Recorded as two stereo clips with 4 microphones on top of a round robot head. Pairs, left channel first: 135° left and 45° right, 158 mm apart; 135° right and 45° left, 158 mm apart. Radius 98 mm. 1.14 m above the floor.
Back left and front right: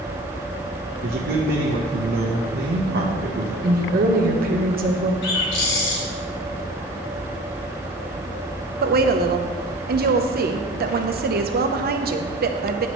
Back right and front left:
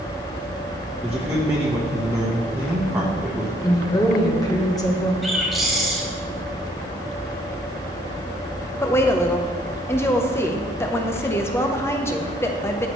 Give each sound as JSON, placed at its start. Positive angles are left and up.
{"t": 1.0, "sound": "a man speaking", "azimuth_deg": -35, "distance_m": 1.2}
{"t": 3.6, "sound": "a woman speaking", "azimuth_deg": -70, "distance_m": 1.3}
{"t": 5.2, "sound": "a bird", "azimuth_deg": 135, "distance_m": 1.9}
{"t": 8.8, "sound": "a woman speaking", "azimuth_deg": -60, "distance_m": 0.9}